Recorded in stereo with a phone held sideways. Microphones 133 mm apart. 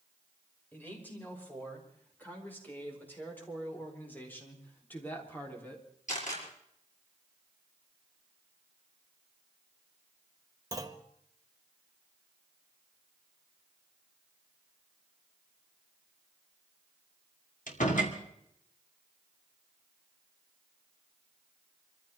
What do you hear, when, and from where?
0.7 s a man speaking: 15° left (ahead or behind), 6 m
6.1 s a camera shutter: 70° left (ahead or behind), 6.5 m
10.7 s a clunk: 30° right (ahead or behind), 1.1 m
17.7 s a door slam: 75° left (ahead or behind), 2.5 m